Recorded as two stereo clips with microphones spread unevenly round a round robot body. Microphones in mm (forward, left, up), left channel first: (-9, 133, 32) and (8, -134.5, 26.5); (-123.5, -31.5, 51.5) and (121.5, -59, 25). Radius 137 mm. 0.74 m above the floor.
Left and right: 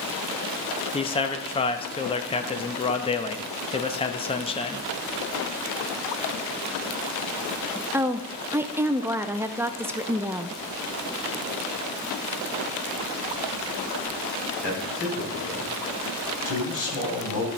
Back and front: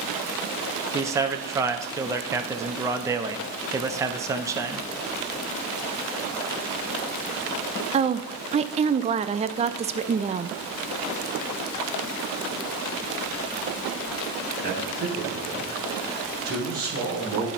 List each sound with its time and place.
0.9 s a man speaking: 45° left, 0.7 m
7.9 s a woman speaking: 15° right, 0.5 m
14.6 s a man speaking: 50° left, 4.5 m